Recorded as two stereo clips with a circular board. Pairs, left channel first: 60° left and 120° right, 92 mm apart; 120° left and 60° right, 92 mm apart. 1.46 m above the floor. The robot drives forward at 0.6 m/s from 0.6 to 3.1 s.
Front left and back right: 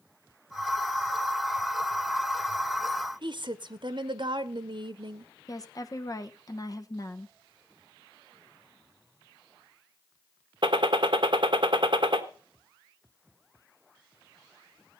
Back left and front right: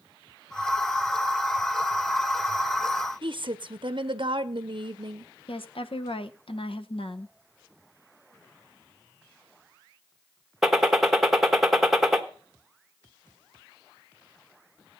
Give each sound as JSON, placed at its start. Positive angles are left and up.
{"t": 3.2, "sound": "a woman speaking", "azimuth_deg": -90, "distance_m": 0.6}
{"t": 5.5, "sound": "a woman speaking", "azimuth_deg": 110, "distance_m": 1.0}
{"t": 10.6, "sound": "a gunshot", "azimuth_deg": -150, "distance_m": 1.2}